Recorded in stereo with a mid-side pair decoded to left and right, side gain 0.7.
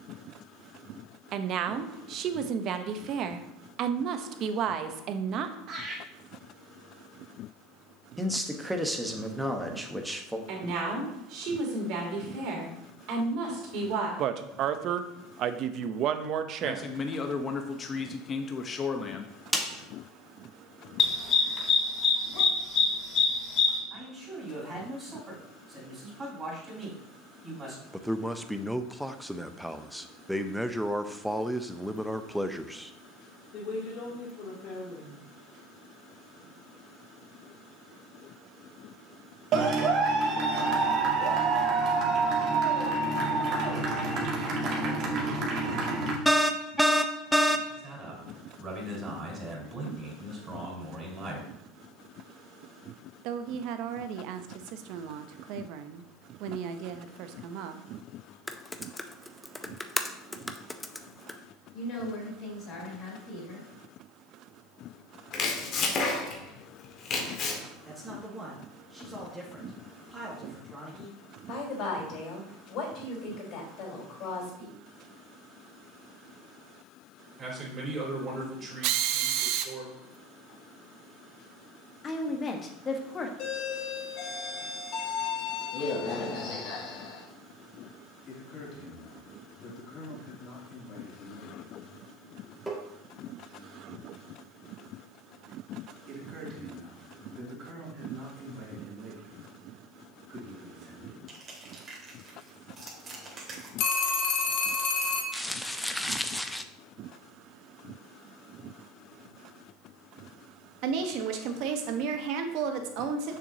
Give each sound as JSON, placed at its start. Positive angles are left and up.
{"t": 1.3, "sound": "a woman speaking", "azimuth_deg": -50, "distance_m": 0.8}
{"t": 5.7, "sound": "laughter", "azimuth_deg": -55, "distance_m": 1.0}
{"t": 8.2, "sound": "a man speaking", "azimuth_deg": -5, "distance_m": 1.1}
{"t": 10.5, "sound": "a woman speaking", "azimuth_deg": -60, "distance_m": 2.5}
{"t": 14.2, "sound": "a woman speaking", "azimuth_deg": -50, "distance_m": 0.6}
{"t": 16.6, "sound": "a man speaking", "azimuth_deg": 30, "distance_m": 0.7}
{"t": 19.5, "sound": "a snare drum", "azimuth_deg": 0, "distance_m": 1.5}
{"t": 21.0, "sound": "a dog barking", "azimuth_deg": 40, "distance_m": 3.0}
{"t": 23.9, "sound": "a man speaking", "azimuth_deg": -20, "distance_m": 3.5}
{"t": 27.9, "sound": "a man speaking", "azimuth_deg": 0, "distance_m": 0.6}
{"t": 33.5, "sound": "a woman speaking", "azimuth_deg": 50, "distance_m": 3.0}
{"t": 39.5, "sound": "a clap", "azimuth_deg": -50, "distance_m": 1.9}
{"t": 46.2, "sound": "an alarm", "azimuth_deg": 0, "distance_m": 0.6}
{"t": 47.7, "sound": "a man speaking", "azimuth_deg": -30, "distance_m": 4.0}
{"t": 53.2, "sound": "a woman speaking", "azimuth_deg": -65, "distance_m": 0.7}
{"t": 58.5, "sound": "typing on a keyboard", "azimuth_deg": 10, "distance_m": 0.6}
{"t": 61.7, "sound": "a woman speaking", "azimuth_deg": 45, "distance_m": 3.5}
{"t": 65.3, "sound": "chopping", "azimuth_deg": 45, "distance_m": 1.6}
{"t": 67.8, "sound": "a man speaking", "azimuth_deg": -15, "distance_m": 1.9}
{"t": 71.5, "sound": "a woman speaking", "azimuth_deg": 60, "distance_m": 4.0}
{"t": 77.4, "sound": "a man speaking", "azimuth_deg": -30, "distance_m": 4.0}
{"t": 78.8, "sound": "a drill", "azimuth_deg": -70, "distance_m": 0.5}
{"t": 82.0, "sound": "a woman speaking", "azimuth_deg": 30, "distance_m": 1.3}
{"t": 83.4, "sound": "a doorbell", "azimuth_deg": 60, "distance_m": 2.5}
{"t": 88.3, "sound": "a man speaking", "azimuth_deg": 45, "distance_m": 3.0}
{"t": 92.7, "sound": "tapping", "azimuth_deg": -10, "distance_m": 2.0}
{"t": 96.1, "sound": "a man speaking", "azimuth_deg": -40, "distance_m": 2.5}
{"t": 101.3, "sound": "crushing", "azimuth_deg": -30, "distance_m": 2.5}
{"t": 103.8, "sound": "a phone ringing", "azimuth_deg": 65, "distance_m": 1.3}
{"t": 105.3, "sound": "crumpling", "azimuth_deg": 5, "distance_m": 0.5}
{"t": 110.8, "sound": "a woman speaking", "azimuth_deg": -65, "distance_m": 1.1}